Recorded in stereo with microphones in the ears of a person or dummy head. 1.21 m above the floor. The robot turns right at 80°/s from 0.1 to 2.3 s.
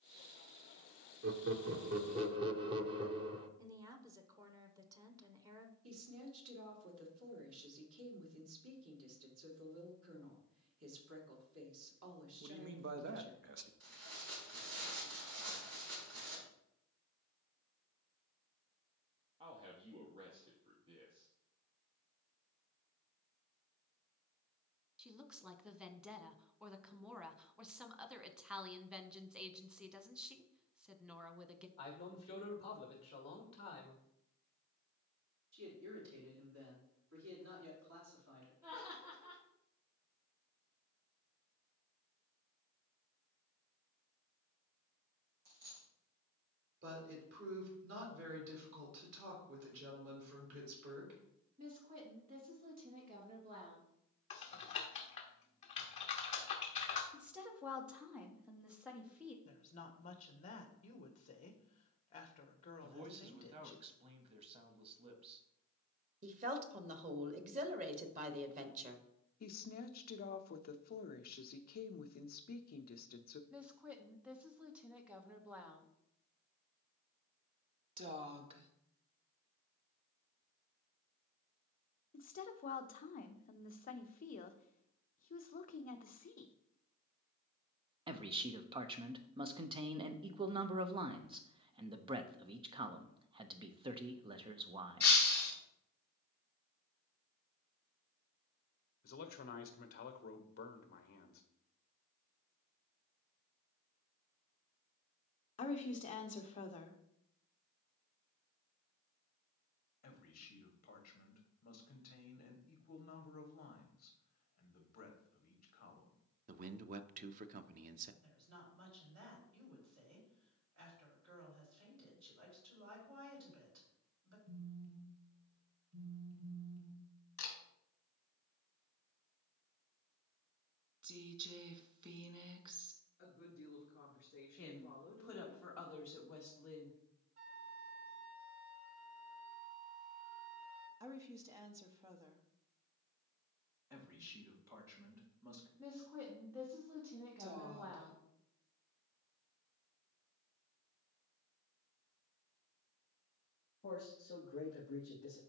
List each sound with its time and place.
1.2 s laughter: 110° right, 0.6 m; by 3.5 s 25° right, 0.6 m
3.6 s a woman speaking: 10° right (ahead or behind), 0.8 m
5.8 s a woman speaking: 65° right (ahead or behind), 2.5 m
12.4 s a man speaking: 70° right (ahead or behind), 0.9 m
13.8 s tearing paper: 75° right (ahead or behind), 3 m
19.4 s a man speaking: 35° right (ahead or behind), 0.9 m
25.0 s a woman speaking: 5° left (ahead or behind), 0.8 m
31.8 s a man speaking: 20° left (ahead or behind), 2.5 m
35.5 s a man speaking: 85° right, 4 m
38.6 s laughter: 25° right (ahead or behind), 2 m
45.5 s a dropped coin: 65° right (ahead or behind), 2 m
46.8 s a woman speaking: 60° right (ahead or behind), 4 m
51.6 s a woman speaking: 50° right (ahead or behind), 2 m
54.3 s typing on a keyboard: 30° left (ahead or behind), 1.1 m
57.1 s a woman speaking: 15° right (ahead or behind), 1.0 m
59.5 s a woman speaking: 30° left (ahead or behind), 1.6 m
62.8 s a man speaking: 25° right (ahead or behind), 1.2 m
66.2 s a woman speaking: 35° right (ahead or behind), 1.2 m
69.4 s a woman speaking: 40° left (ahead or behind), 0.6 m
73.5 s a woman speaking: 15° right (ahead or behind), 1.0 m
78.0 s a woman speaking: 35° right (ahead or behind), 0.8 m
82.1 s a woman speaking: 35° left (ahead or behind), 0.8 m
88.1 s a man speaking: 35° right (ahead or behind), 0.7 m
95.0 s breaking glass: 5° left (ahead or behind), 4.5 m
99.0 s a man speaking: 40° left (ahead or behind), 1.1 m
105.6 s a woman speaking: 30° left (ahead or behind), 1.1 m
110.0 s a man speaking: 40° left (ahead or behind), 1.6 m
116.5 s a man speaking: 35° right (ahead or behind), 0.5 m
118.2 s a woman speaking: 85° right, 4.5 m
124.5 s a phone buzzing: 55° right (ahead or behind), 2.5 m
127.4 s a camera shutter: 45° left (ahead or behind), 2 m
131.0 s a woman speaking: 15° right (ahead or behind), 1.3 m
133.2 s a woman speaking: 45° left (ahead or behind), 3.5 m
134.6 s a woman speaking: 5° left (ahead or behind), 3 m
137.4 s a flute: 40° right (ahead or behind), 1.2 m
141.0 s a woman speaking: 25° right (ahead or behind), 0.7 m
143.9 s a man speaking: 25° right (ahead or behind), 1.6 m
145.8 s a woman speaking: 20° right (ahead or behind), 1.2 m
147.4 s a woman speaking: 55° right (ahead or behind), 5 m
153.8 s a man speaking: 50° left (ahead or behind), 3 m